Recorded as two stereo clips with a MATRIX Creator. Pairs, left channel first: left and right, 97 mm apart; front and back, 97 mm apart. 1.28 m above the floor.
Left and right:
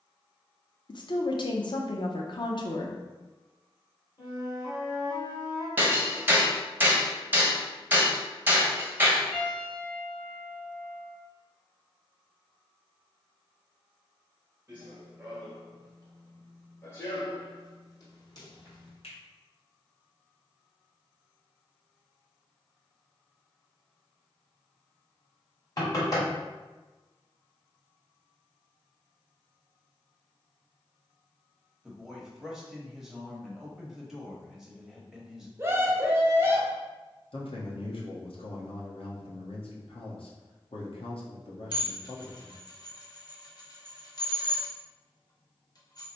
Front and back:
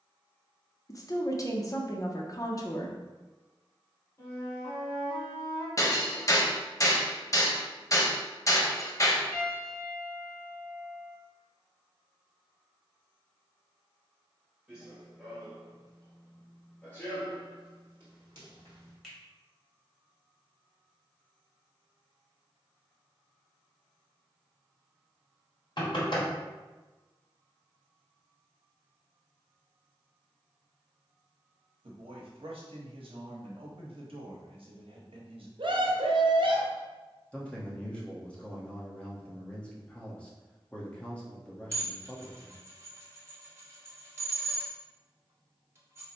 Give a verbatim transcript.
It still retained something of her contour. Listo, grabando. ¡Acción! The boy thrust in his arm and opened the door as if it had been his... Something unusual was going on around the Mariinsky Palace, where the Council of the Russian Republic met.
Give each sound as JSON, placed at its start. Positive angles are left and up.
{"t": 0.9, "sound": "a woman speaking", "azimuth_deg": 55, "distance_m": 0.6}
{"t": 4.2, "sound": "a flute", "azimuth_deg": 50, "distance_m": 1.8}
{"t": 5.8, "sound": "hammering", "azimuth_deg": -30, "distance_m": 0.6}
{"t": 9.3, "sound": "a piano", "azimuth_deg": 20, "distance_m": 1.4}
{"t": 14.7, "sound": "running footsteps", "azimuth_deg": -125, "distance_m": 1.3}
{"t": 19.0, "sound": "a finger snap", "azimuth_deg": 85, "distance_m": 1.3}
{"t": 25.8, "sound": "knocking", "azimuth_deg": 40, "distance_m": 1.9}
{"t": 31.8, "sound": "a man speaking", "azimuth_deg": -175, "distance_m": 0.9}
{"t": 35.6, "sound": "a scream", "azimuth_deg": -155, "distance_m": 0.7}
{"t": 37.3, "sound": "a man speaking", "azimuth_deg": 75, "distance_m": 0.9}
{"t": 41.7, "sound": "dishes clattering", "azimuth_deg": 125, "distance_m": 0.7}